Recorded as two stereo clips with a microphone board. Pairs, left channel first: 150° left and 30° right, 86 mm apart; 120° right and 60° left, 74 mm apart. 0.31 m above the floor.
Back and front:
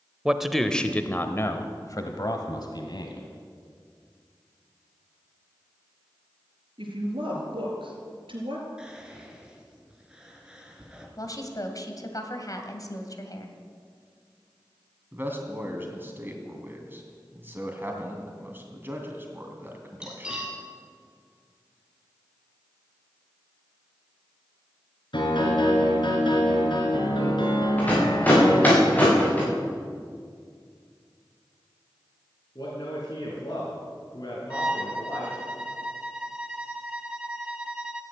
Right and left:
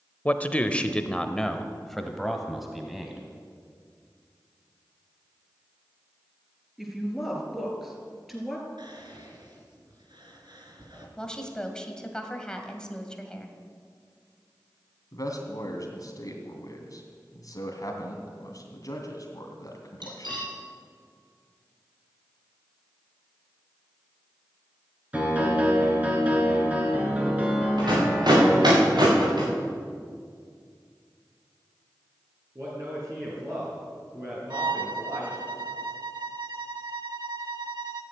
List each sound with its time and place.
0.2 s a man speaking: 100° right, 0.9 m; by 3.2 s 145° left, 1.8 m
6.8 s a woman speaking: 25° right, 4 m
8.8 s whispering: 50° left, 4 m
11.2 s a woman speaking: 165° left, 2 m
15.1 s a man speaking: 95° right, 2.5 m
20.0 s cutlery clinking: 50° left, 4.5 m
25.1 s a piano: 130° left, 3.5 m
27.8 s a rattle: 80° left, 6 m
32.5 s a man speaking: 110° left, 4.5 m
34.5 s a violin: 45° left, 1.0 m